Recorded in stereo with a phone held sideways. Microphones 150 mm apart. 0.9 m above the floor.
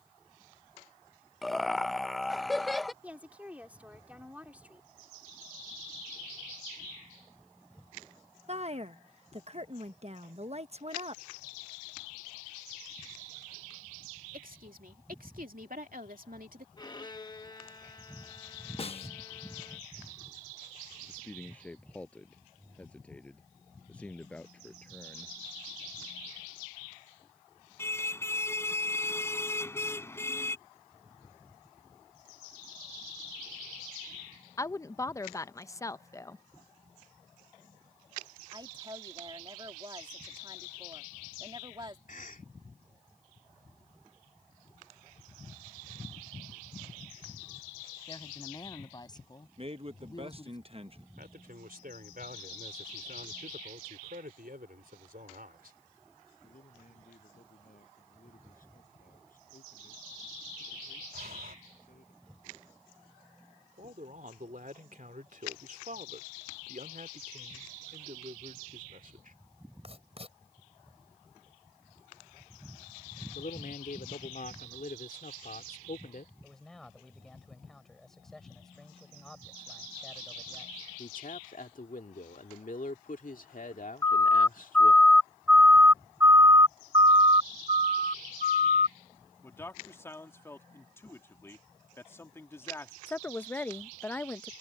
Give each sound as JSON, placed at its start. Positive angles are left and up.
{"t": 1.4, "sound": "laughter", "side_deg": 0}
{"t": 3.0, "sound": "a woman speaking", "side_deg": -10}
{"t": 8.5, "sound": "a woman speaking", "side_deg": -45}
{"t": 14.3, "sound": "a woman speaking", "side_deg": -70}
{"t": 16.8, "sound": "a violin", "side_deg": 30}
{"t": 18.8, "sound": "a snare drum", "side_deg": 40}
{"t": 21.1, "sound": "a man speaking", "side_deg": 10}
{"t": 27.8, "sound": "a car horn", "side_deg": 15}
{"t": 34.6, "sound": "a woman speaking", "side_deg": 20}
{"t": 38.5, "sound": "a woman speaking", "side_deg": -30}
{"t": 42.1, "sound": "a cough", "side_deg": 65}
{"t": 48.1, "sound": "a woman speaking", "side_deg": 25}
{"t": 49.6, "sound": "a man speaking", "side_deg": -40}
{"t": 51.2, "sound": "a man speaking", "side_deg": -75}
{"t": 56.4, "sound": "a man speaking", "side_deg": 65}
{"t": 61.1, "sound": "breathing", "side_deg": -75}
{"t": 63.8, "sound": "a man speaking", "side_deg": -65}
{"t": 69.8, "sound": "writing", "side_deg": -40}
{"t": 73.3, "sound": "a man speaking", "side_deg": 70}
{"t": 76.4, "sound": "a man speaking", "side_deg": 5}
{"t": 81.0, "sound": "a man speaking", "side_deg": 65}
{"t": 84.0, "sound": "a siren", "side_deg": 20}
{"t": 89.4, "sound": "a man speaking", "side_deg": 15}
{"t": 93.1, "sound": "a woman speaking", "side_deg": 10}